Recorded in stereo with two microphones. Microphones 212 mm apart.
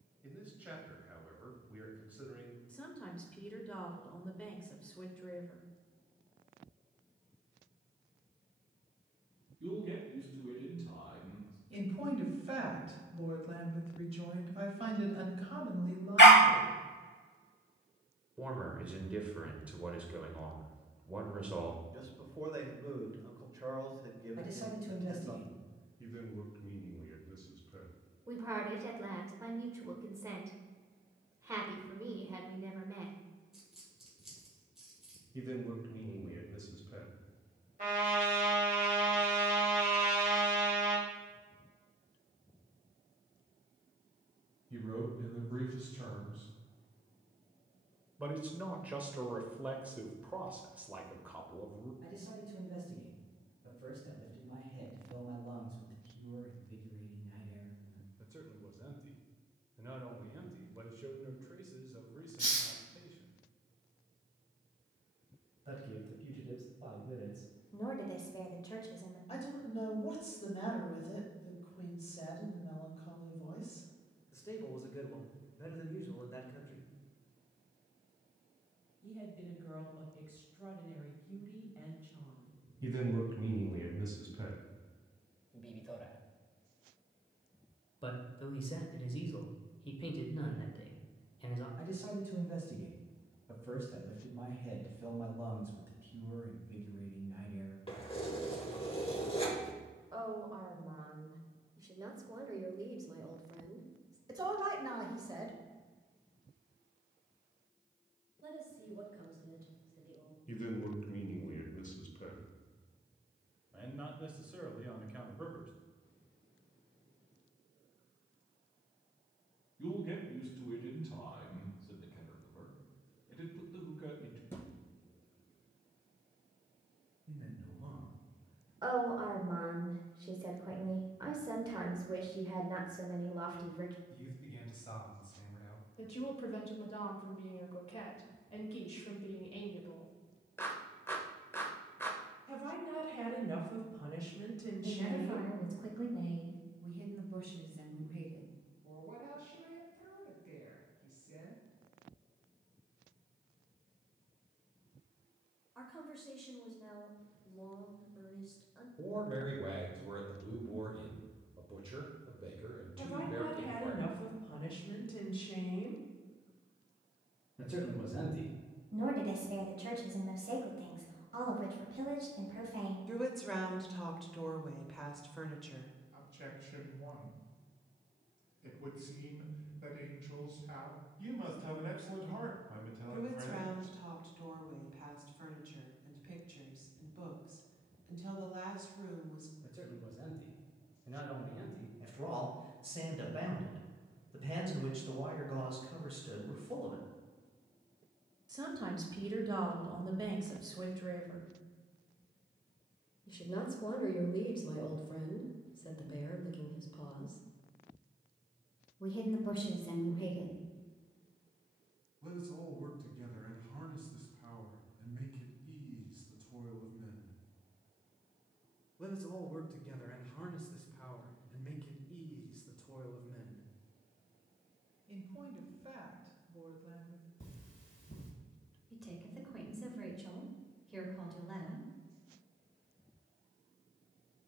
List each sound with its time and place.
0.2 s a man speaking: 5° right (ahead or behind), 1.7 m
2.7 s a woman speaking: 5° left (ahead or behind), 0.9 m
9.6 s a man speaking: 65° right (ahead or behind), 2.5 m
11.7 s a woman speaking: 30° right (ahead or behind), 1.7 m
16.2 s a dog barking: 55° left (ahead or behind), 0.8 m
18.4 s a man speaking: 5° right (ahead or behind), 0.9 m
21.9 s a man speaking: 15° right (ahead or behind), 0.9 m
24.4 s a man speaking: 50° right (ahead or behind), 1.8 m
26.0 s a man speaking: 20° right (ahead or behind), 2.0 m
28.3 s a woman speaking: 15° right (ahead or behind), 1.0 m
33.5 s a dropped coin: centre (ahead or behind), 2 m
35.3 s a man speaking: 15° right (ahead or behind), 1.5 m
37.8 s a trumpet: 40° right (ahead or behind), 2 m
44.7 s a man speaking: 30° right (ahead or behind), 1.6 m
48.2 s a man speaking: 5° right (ahead or behind), 1.0 m
52.0 s a man speaking: 55° right (ahead or behind), 2.5 m
58.2 s a man speaking: 15° right (ahead or behind), 0.8 m
62.4 s a hiss: 45° left (ahead or behind), 1.8 m
65.7 s a man speaking: 35° right (ahead or behind), 2.5 m
67.7 s a woman speaking: 20° left (ahead or behind), 1.1 m
69.3 s a woman speaking: 30° left (ahead or behind), 1.6 m
74.3 s a man speaking: 15° left (ahead or behind), 1.1 m
79.0 s a woman speaking: 10° right (ahead or behind), 2 m
82.8 s a man speaking: 20° right (ahead or behind), 1.7 m
85.5 s a man speaking: 5° left (ahead or behind), 1.0 m
88.0 s a man speaking: 25° left (ahead or behind), 1.0 m
91.8 s a man speaking: 10° right (ahead or behind), 2 m
97.9 s keys jangling: 25° left (ahead or behind), 0.8 m
100.1 s a woman speaking: 20° right (ahead or behind), 0.9 m
101.8 s a woman speaking: 15° right (ahead or behind), 0.8 m
104.3 s a woman speaking: 20° right (ahead or behind), 1.1 m
108.4 s a woman speaking: 45° right (ahead or behind), 2 m
110.5 s a man speaking: 35° left (ahead or behind), 1.0 m
113.7 s a man speaking: 5° right (ahead or behind), 1.2 m
119.8 s a man speaking: 10° left (ahead or behind), 2.0 m
124.5 s a thud: 10° left (ahead or behind), 1.5 m
127.3 s a man speaking: 35° right (ahead or behind), 1.0 m
128.8 s a woman speaking: 20° right (ahead or behind), 0.8 m
134.1 s a man speaking: 25° left (ahead or behind), 2 m
136.0 s a woman speaking: 30° left (ahead or behind), 1.2 m
140.6 s a clap: 10° left (ahead or behind), 0.8 m
142.5 s a woman speaking: 20° right (ahead or behind), 2 m
144.8 s a woman speaking: 20° right (ahead or behind), 2 m
146.8 s a woman speaking: 45° right (ahead or behind), 1.4 m
148.8 s a woman speaking: 50° right (ahead or behind), 2.5 m
155.8 s a woman speaking: centre (ahead or behind), 1.1 m
159.0 s a man speaking: 25° right (ahead or behind), 1.1 m
163.0 s a woman speaking: 25° left (ahead or behind), 1.6 m
167.6 s a man speaking: 5° right (ahead or behind), 2.5 m
168.9 s a woman speaking: 50° right (ahead or behind), 2 m
173.1 s a woman speaking: centre (ahead or behind), 0.9 m
176.1 s a man speaking: 55° right (ahead or behind), 1.8 m
181.2 s a man speaking: 40° right (ahead or behind), 1.9 m
183.1 s a woman speaking: 45° right (ahead or behind), 1.7 m
189.6 s a man speaking: 20° right (ahead or behind), 1.4 m
192.0 s a man speaking: 30° right (ahead or behind), 2 m
198.5 s a woman speaking: 20° right (ahead or behind), 1.1 m
203.3 s a woman speaking: 20° left (ahead or behind), 1.0 m
209.0 s a woman speaking: 25° left (ahead or behind), 1.1 m
212.2 s a man speaking: 25° right (ahead or behind), 2.0 m
219.0 s a man speaking: 5° left (ahead or behind), 0.8 m
225.1 s a woman speaking: 30° right (ahead or behind), 1.1 m
227.4 s cutlery clinking: 45° left (ahead or behind), 1.5 m
228.9 s a woman speaking: centre (ahead or behind), 1.5 m